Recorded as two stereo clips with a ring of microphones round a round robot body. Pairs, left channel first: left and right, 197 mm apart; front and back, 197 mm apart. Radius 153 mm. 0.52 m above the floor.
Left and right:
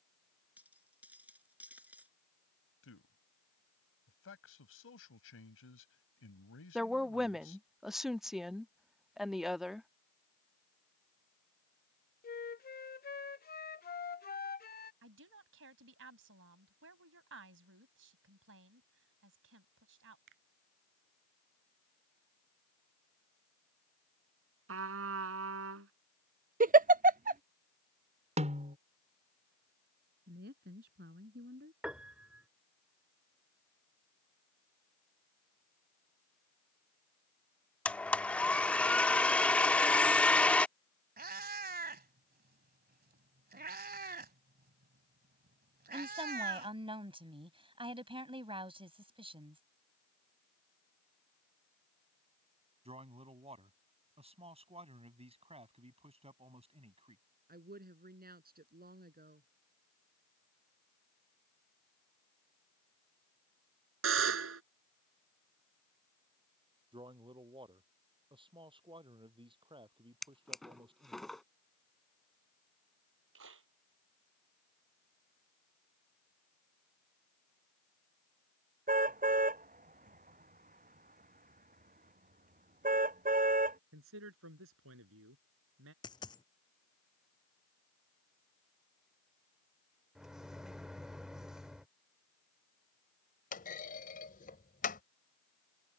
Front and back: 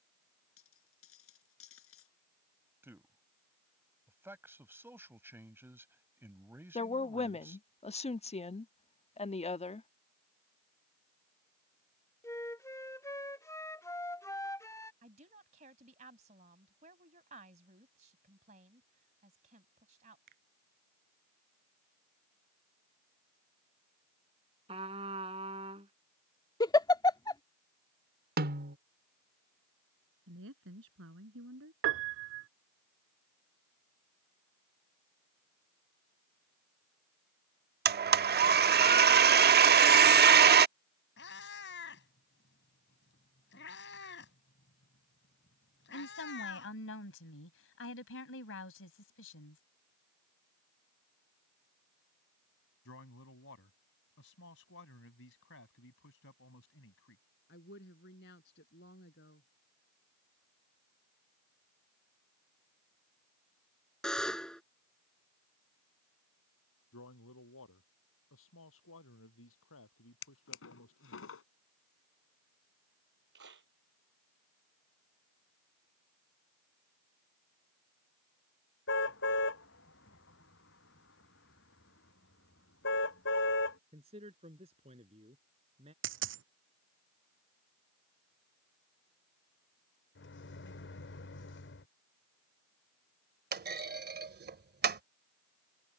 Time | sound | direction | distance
0.6 | a dropped coin | 5° right | ?
2.8 | a man speaking | 100° left | ?
6.8 | a woman speaking | 5° right | ?
12.2 | a flute | 70° left | ?
15.0 | a woman speaking | 120° right | ?
20.3 | a finger snap | 130° right | ?
24.7 | a trumpet | 110° right | ?
26.6 | a giggle | 65° right | ?
28.4 | a snare drum | 145° right | ?
30.3 | a woman speaking | 145° right | ?
31.8 | a piano | 175° right | ?
37.9 | a blender | 175° left | ?
41.2 | a cat meowing | 50° right | ?
45.9 | a woman speaking | 25° right | ?
52.9 | a man speaking | 30° right | ?
57.5 | a woman speaking | 50° right | ?
64.0 | a buzzer | 90° right | ?
66.9 | a man speaking | 25° right | ?
70.2 | a drawer | straight ahead | ?
73.3 | a clap | 130° right | ?
78.9 | a car horn | 45° right | ?
83.9 | a man speaking | 110° right | ?
86.0 | a dropped coin | 165° left | ?
90.2 | a microwave | 5° right | ?
93.5 | a clunk | 145° left | ?